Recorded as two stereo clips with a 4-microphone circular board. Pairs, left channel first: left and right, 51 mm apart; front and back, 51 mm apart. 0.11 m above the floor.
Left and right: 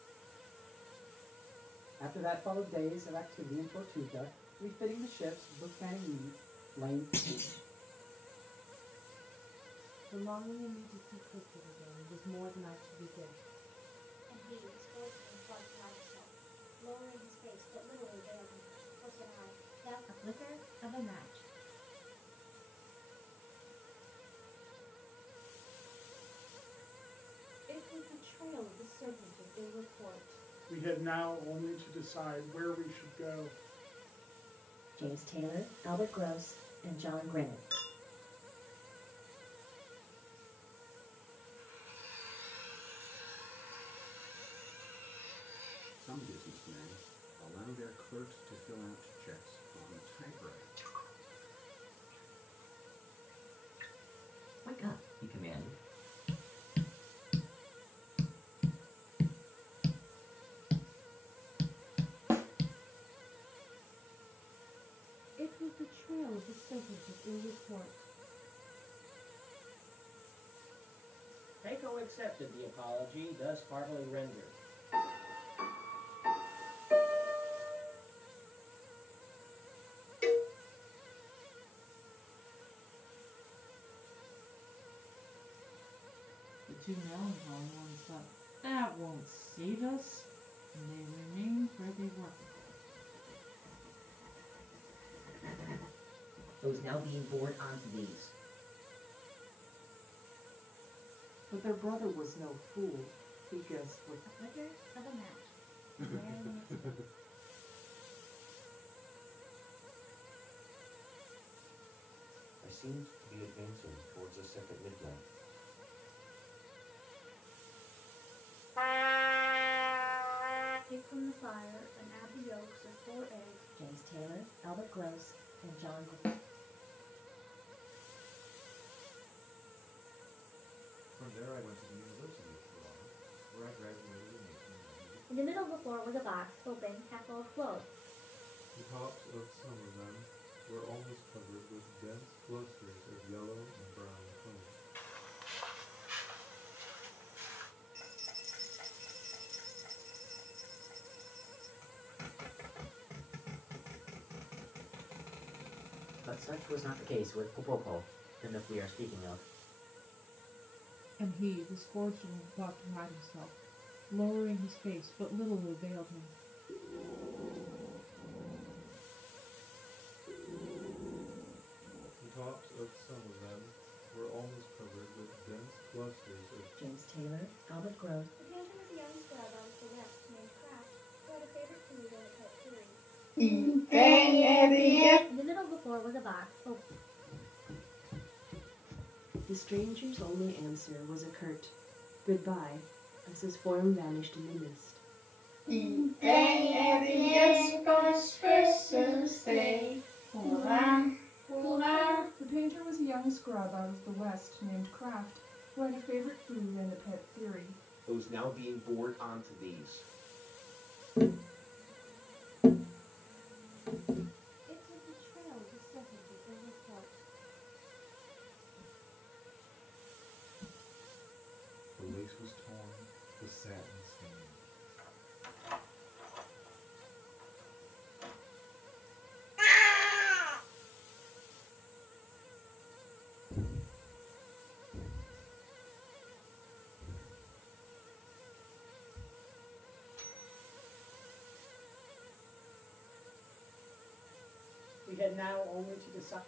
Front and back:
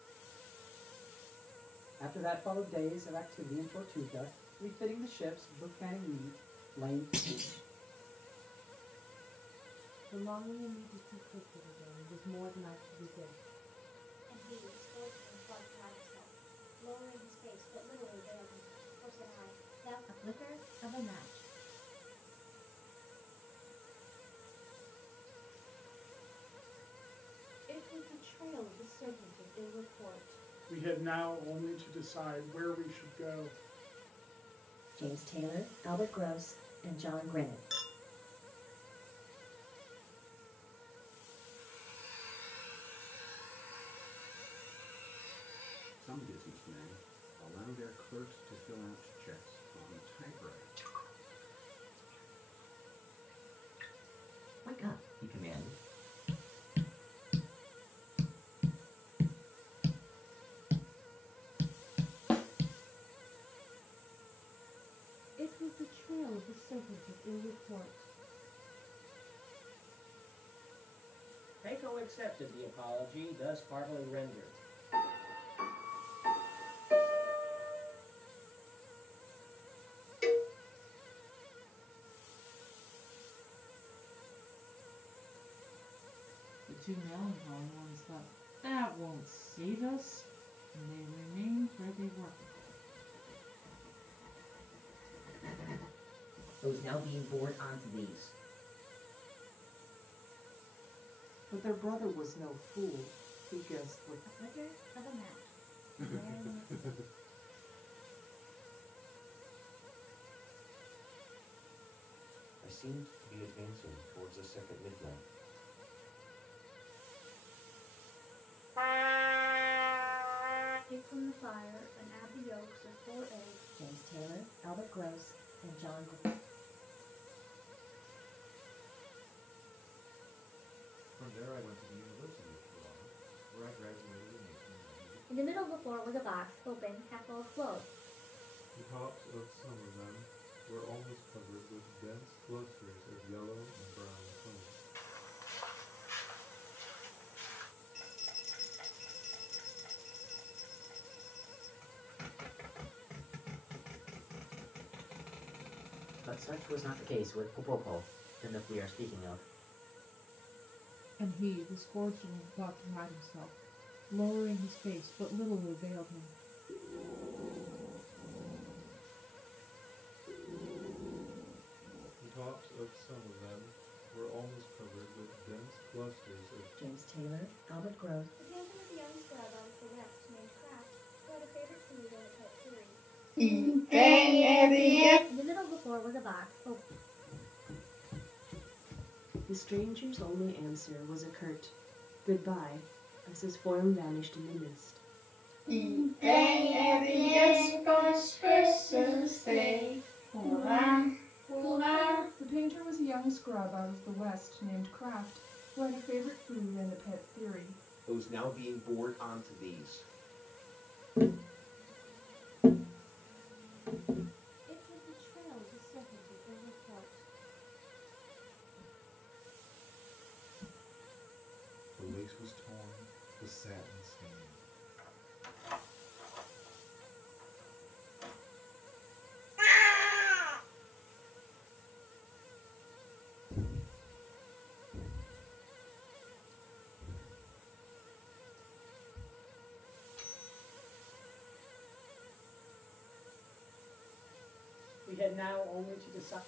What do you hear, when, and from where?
2.0 s a man speaking: 85° right, 2 m
7.1 s a clunk: 110° left, 0.7 m
10.1 s a woman speaking: 35° right, 1.6 m
14.3 s a woman speaking: 55° right, 2 m
20.1 s a woman speaking: 5° right, 1.2 m
27.7 s a woman speaking: 60° right, 2.0 m
30.7 s a man speaking: 90° left, 1.1 m
35.0 s a woman speaking: 85° right, 2 m
37.7 s a clink: 105° left, 0.7 m
41.6 s cutlery clinking: 50° right, 2 m
46.0 s a man speaking: 20° left, 1.5 m
50.8 s a splash: 80° right, 2 m
54.6 s a man speaking: 120° left, 1.4 m
56.3 s tapping: 155° left, 0.6 m
62.3 s a snare drum: 65° right, 0.6 m
65.4 s a woman speaking: 45° right, 1.8 m
71.6 s a man speaking: 100° right, 2 m
74.9 s a piano: 135° right, 1.1 m
80.2 s a cowbell: 95° left, 1.7 m
86.7 s a woman speaking: 130° right, 1.9 m
92.4 s writing: 85° right, 1.8 m
96.6 s a man speaking: 45° right, 1.9 m
101.5 s a woman speaking: 75° right, 1.3 m
104.2 s a woman speaking: 5° left, 1.2 m
106.0 s laughter: 90° right, 1.6 m
112.6 s a man speaking: 80° right, 2.5 m
118.8 s a trumpet: 170° left, 1.2 m
120.9 s a woman speaking: 50° left, 1.1 m
123.8 s a woman speaking: 55° right, 2 m
126.2 s a snare drum: 140° left, 0.5 m
131.2 s a man speaking: 120° right, 1.9 m
135.3 s a woman speaking: 80° right, 2 m
138.8 s a man speaking: 50° right, 1.3 m
144.9 s footsteps: 40° left, 0.6 m; by 147.7 s 55° right, 2 m
147.9 s keys jangling: 90° right, 1.8 m
151.8 s a zipper: 100° right, 1.8 m
156.3 s a man speaking: 65° right, 1.6 m
161.2 s a woman speaking: 40° right, 1.8 m
166.7 s breathing: 155° left, 0.9 m
172.2 s a man speaking: 100° left, 1.3 m
176.8 s a woman speaking: 115° right, 1.3 m
178.4 s a woman speaking: 65° right, 2.5 m
183.4 s singing: 105° left, 0.5 m
185.3 s a woman speaking: 170° right, 1.2 m
186.9 s running footsteps: 100° right, 1.6 m; by 190.3 s 5° left, 0.7 m
189.5 s a woman speaking: 75° right, 1.2 m
195.7 s singing: 125° right, 1.9 m
202.4 s a woman speaking: 85° right, 2.5 m
208.1 s a man speaking: 65° right, 2 m
211.2 s tapping: 170° right, 0.7 m
214.7 s a woman speaking: 80° right, 1.4 m
218.8 s a whoosh: 115° left, 1.1 m
222.0 s a man speaking: 85° left, 1.3 m
225.0 s keys jangling: 60° right, 1.0 m
229.6 s a baby crying: 170° right, 1.2 m
233.5 s breathing: 175° left, 1.2 m
240.2 s a bell: 70° right, 1.9 m
245.1 s a man speaking: 100° right, 1.7 m